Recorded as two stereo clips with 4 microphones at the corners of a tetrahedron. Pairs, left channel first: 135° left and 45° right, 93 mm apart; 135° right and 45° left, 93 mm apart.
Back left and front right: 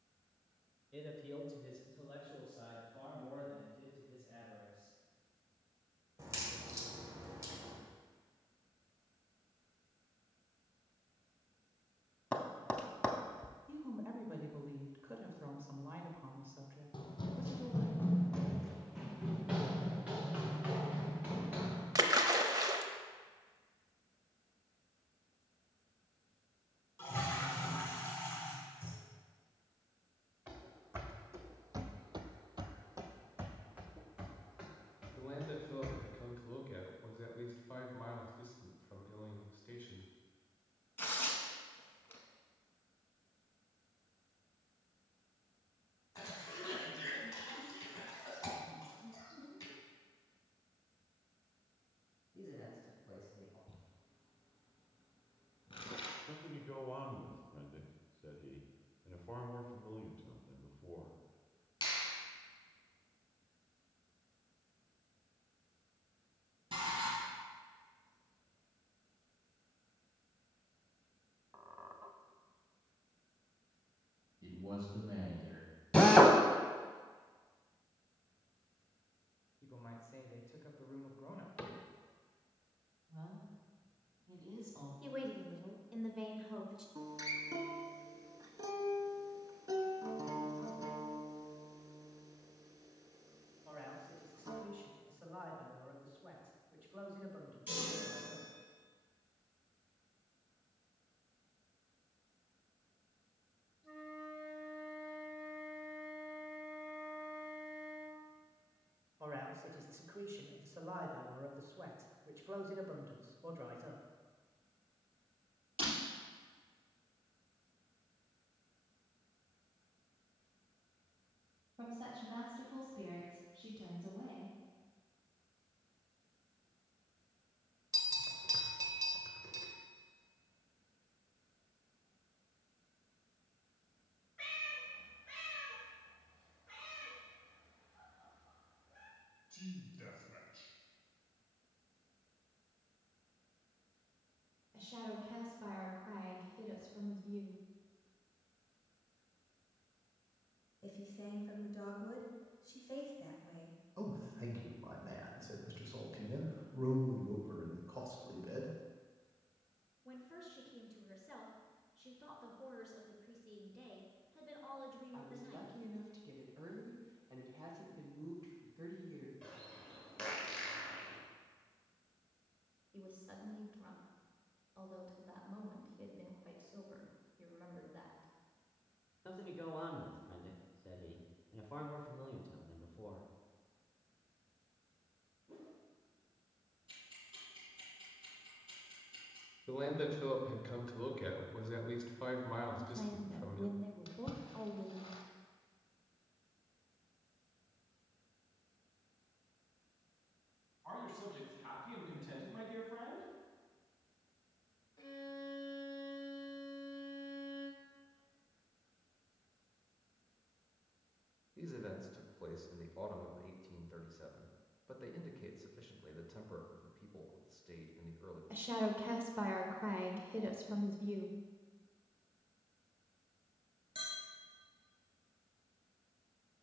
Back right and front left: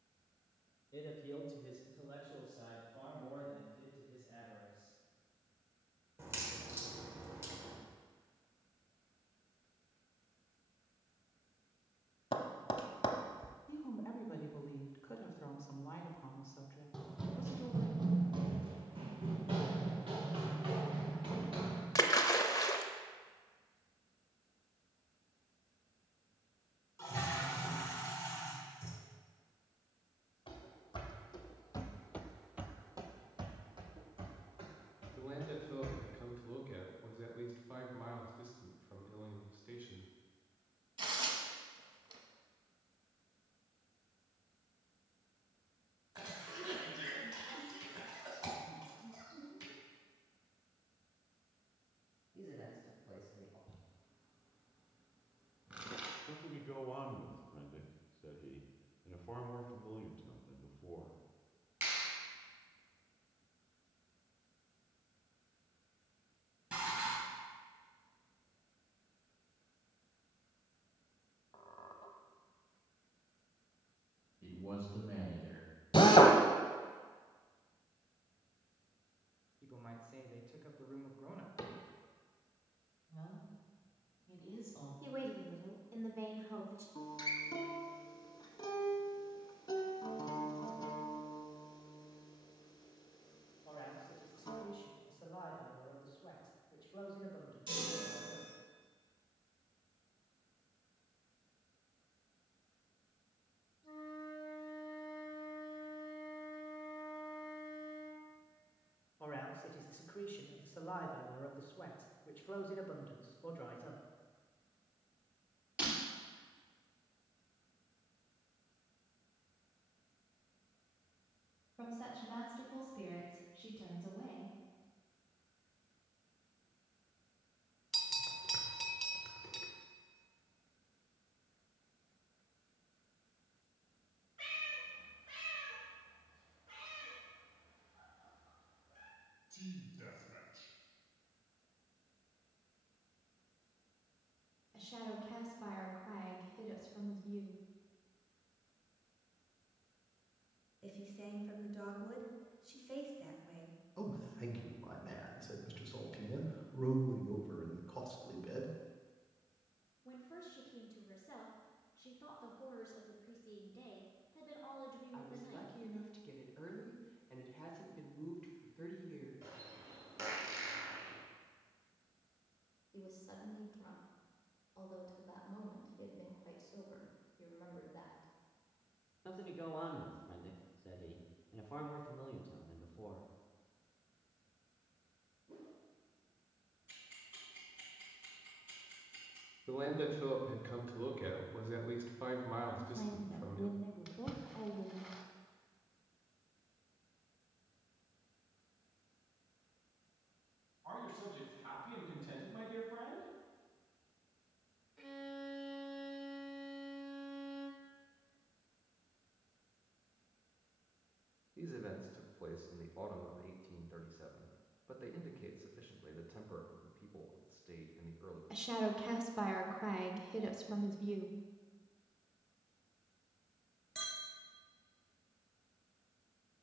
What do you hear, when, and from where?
0.9 s a man speaking: 130° right, 1.2 m; by 4.9 s 60° left, 4 m
6.2 s a crack: 5° right, 1.3 m
12.3 s tapping: 150° right, 0.6 m
13.7 s a woman speaking: 95° right, 1.0 m
16.9 s running footsteps: 140° left, 0.7 m; by 21.9 s 25° left, 3 m
21.9 s a splash: 85° right, 0.5 m
27.0 s a toilet flushing: 175° right, 1.2 m
30.5 s running footsteps: 115° right, 1.5 m; by 36.1 s 40° left, 3 m
35.2 s a man speaking: 90° left, 0.9 m
41.0 s tearing paper: 70° left, 0.9 m
46.1 s a cough: 85° left, 2.5 m
52.3 s a man speaking: 85° left, 3.5 m
53.7 s crumpling: 115° left, 1.3 m
56.3 s a man speaking: 175° left, 0.9 m
61.8 s a clap: 105° left, 1.9 m
66.7 s dishes clattering: 30° right, 1.9 m
71.5 s a squeak: 105° right, 0.5 m
74.4 s a man speaking: 15° right, 1.8 m
75.9 s a drill: 145° right, 1.0 m
79.6 s a man speaking: 110° left, 0.9 m
81.6 s a cupboard door: 160° right, 0.8 m
83.1 s a woman speaking: 80° right, 2 m
85.0 s a woman speaking: 30° left, 1.1 m
87.0 s a guitar: 95° right, 0.8 m
93.7 s a man speaking: 110° right, 1.6 m
97.7 s a chime: 25° left, 3 m
103.8 s a flute: 135° right, 1.3 m
109.2 s a man speaking: 80° right, 1.0 m
115.8 s breaking glass: 30° right, 3 m
121.8 s a woman speaking: 35° right, 2 m
127.9 s a bell: 50° right, 0.8 m
134.4 s a cat meowing: 60° left, 2 m
139.5 s a man speaking: 65° left, 1.7 m
144.7 s a woman speaking: 40° right, 1.3 m
150.8 s a woman speaking: 130° left, 1.4 m
154.0 s a man speaking: 55° right, 1.1 m
160.1 s a woman speaking: 135° right, 1.1 m
165.1 s a woman speaking: 60° right, 1.4 m
169.4 s a bird: 65° left, 1.4 m
172.9 s a woman speaking: 110° right, 1.5 m
179.2 s a man speaking: straight behind, 0.9 m
185.5 s a whoosh: 20° left, 3 m
186.9 s ticking: 25° right, 2.5 m
189.7 s a man speaking: 65° left, 0.8 m
192.7 s a woman speaking: 125° right, 0.8 m
194.1 s a splash: 130° left, 0.7 m
200.8 s a man speaking: 40° left, 3.5 m
205.0 s a violin: 135° left, 0.6 m
211.6 s a man speaking: 50° left, 0.9 m
218.5 s a woman speaking: 25° right, 0.8 m
223.9 s a clink: 55° right, 1.4 m